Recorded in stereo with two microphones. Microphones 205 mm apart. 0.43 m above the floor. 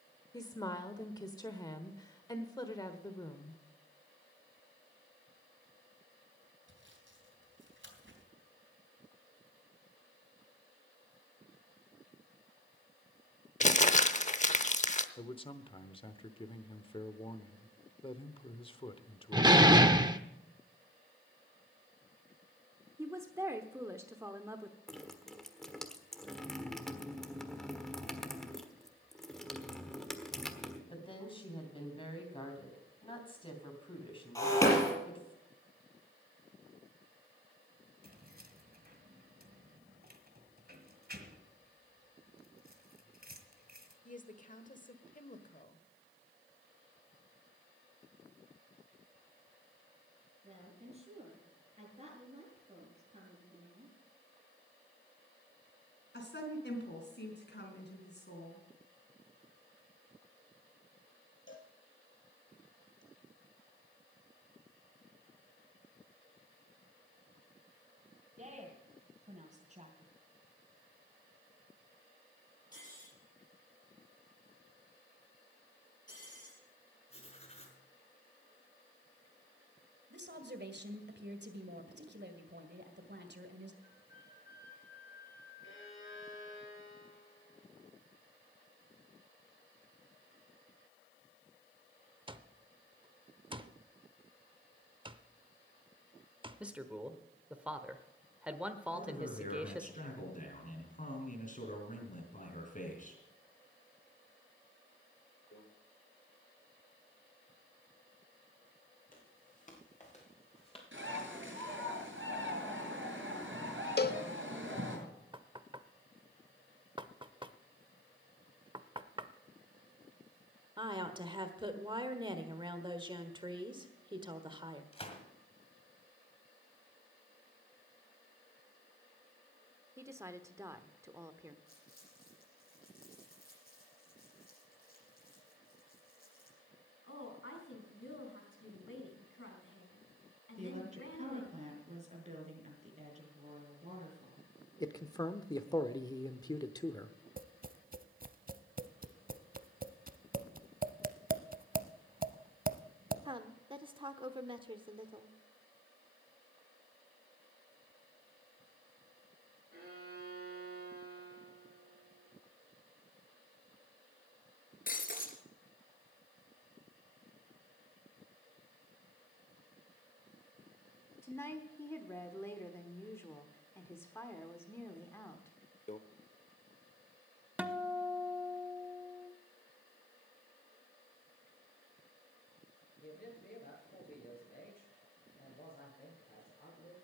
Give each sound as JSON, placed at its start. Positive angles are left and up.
{"t": 0.3, "sound": "a woman speaking", "side_deg": 20, "distance_m": 1.1}
{"t": 6.7, "sound": "sawing", "side_deg": -70, "distance_m": 3.5}
{"t": 13.6, "sound": "crumpling", "side_deg": 35, "distance_m": 0.8}
{"t": 15.2, "sound": "a man speaking", "side_deg": 25, "distance_m": 0.9}
{"t": 19.3, "sound": "a door slam", "side_deg": -20, "distance_m": 0.8}
{"t": 23.0, "sound": "a woman speaking", "side_deg": -15, "distance_m": 0.9}
{"t": 24.9, "sound": "dripping", "side_deg": 0, "distance_m": 1.4}
{"t": 30.9, "sound": "a woman speaking", "side_deg": 25, "distance_m": 4.0}
{"t": 34.4, "sound": "breaking glass", "side_deg": 15, "distance_m": 5.5}
{"t": 38.0, "sound": "keys jangling", "side_deg": -50, "distance_m": 1.7}
{"t": 44.0, "sound": "a woman speaking", "side_deg": 40, "distance_m": 1.2}
{"t": 50.4, "sound": "a woman speaking", "side_deg": -30, "distance_m": 8.0}
{"t": 56.1, "sound": "a woman speaking", "side_deg": 60, "distance_m": 4.0}
{"t": 61.5, "sound": "a cowbell", "side_deg": 70, "distance_m": 3.0}
{"t": 68.4, "sound": "a woman speaking", "side_deg": -30, "distance_m": 2.5}
{"t": 72.7, "sound": "cutlery clinking", "side_deg": 40, "distance_m": 9.5}
{"t": 77.1, "sound": "writing", "side_deg": 30, "distance_m": 5.0}
{"t": 80.1, "sound": "a woman speaking", "side_deg": -55, "distance_m": 1.9}
{"t": 83.8, "sound": "a flute", "side_deg": 45, "distance_m": 7.5}
{"t": 85.6, "sound": "a violin", "side_deg": 85, "distance_m": 5.5}
{"t": 92.3, "sound": "an alarm clock", "side_deg": -25, "distance_m": 0.6}
{"t": 96.6, "sound": "a man speaking", "side_deg": -5, "distance_m": 1.0}
{"t": 98.9, "sound": "a man speaking", "side_deg": 40, "distance_m": 4.0}
{"t": 105.5, "sound": "a microwave", "side_deg": 80, "distance_m": 8.5}
{"t": 109.1, "sound": "footsteps", "side_deg": 40, "distance_m": 6.5}
{"t": 110.9, "sound": "a bird", "side_deg": -65, "distance_m": 8.0}
{"t": 114.0, "sound": "a cowbell", "side_deg": 50, "distance_m": 0.6}
{"t": 115.3, "sound": "knocking", "side_deg": -25, "distance_m": 0.6}
{"t": 120.8, "sound": "a woman speaking", "side_deg": -25, "distance_m": 1.4}
{"t": 124.9, "sound": "a gunshot", "side_deg": 30, "distance_m": 1.9}
{"t": 130.0, "sound": "a woman speaking", "side_deg": -15, "distance_m": 0.8}
{"t": 131.7, "sound": "crumpling", "side_deg": 45, "distance_m": 8.5}
{"t": 137.0, "sound": "a woman speaking", "side_deg": 75, "distance_m": 4.5}
{"t": 140.6, "sound": "a woman speaking", "side_deg": -35, "distance_m": 5.0}
{"t": 144.8, "sound": "a man speaking", "side_deg": 20, "distance_m": 0.8}
{"t": 147.4, "sound": "tapping", "side_deg": -45, "distance_m": 0.6}
{"t": 153.2, "sound": "a woman speaking", "side_deg": -25, "distance_m": 0.9}
{"t": 159.7, "sound": "a violin", "side_deg": -50, "distance_m": 5.0}
{"t": 164.9, "sound": "breaking glass", "side_deg": 45, "distance_m": 1.7}
{"t": 171.2, "sound": "a woman speaking", "side_deg": 10, "distance_m": 1.4}
{"t": 175.9, "sound": "a microwave", "side_deg": 35, "distance_m": 0.8}
{"t": 177.6, "sound": "a guitar", "side_deg": -5, "distance_m": 0.9}
{"t": 183.0, "sound": "a man speaking", "side_deg": 45, "distance_m": 8.0}